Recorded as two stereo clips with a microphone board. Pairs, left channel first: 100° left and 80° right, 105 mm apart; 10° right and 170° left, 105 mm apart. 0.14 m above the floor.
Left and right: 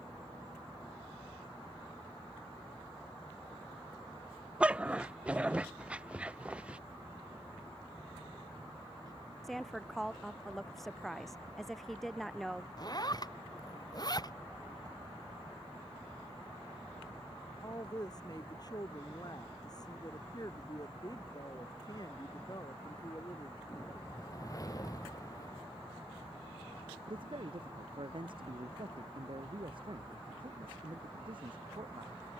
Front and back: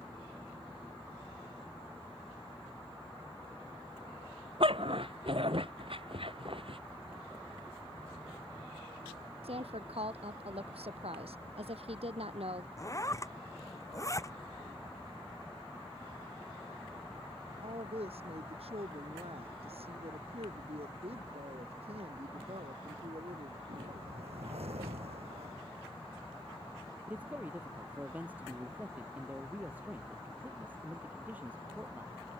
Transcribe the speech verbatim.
Sanford called up a look of surprise, as if he did not know. All this made the children laugh to see what appeared to be a big ball of candy develop into a little key. It's very difficult for events to be reflected in their real strength if completeness in the divisions of Portland.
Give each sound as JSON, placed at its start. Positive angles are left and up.
{"t": 4.6, "sound": "a dog barking", "azimuth_deg": -160}
{"t": 9.4, "sound": "a woman speaking", "azimuth_deg": -170}
{"t": 12.8, "sound": "a zipper", "azimuth_deg": 50}
{"t": 17.6, "sound": "a woman speaking", "azimuth_deg": 150}
{"t": 23.7, "sound": "a whoosh", "azimuth_deg": 155}
{"t": 27.1, "sound": "a man speaking", "azimuth_deg": -115}